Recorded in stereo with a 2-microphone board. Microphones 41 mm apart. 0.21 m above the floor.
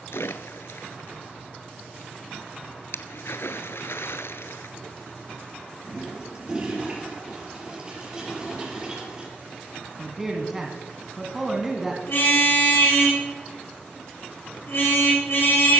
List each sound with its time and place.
0.1 s a splash: 80° left, 0.7 m
5.8 s a toilet flushing: 25° right (ahead or behind), 5.5 m
10.0 s a man speaking: 5° right (ahead or behind), 1.7 m
12.1 s a car horn: 65° left (ahead or behind), 6 m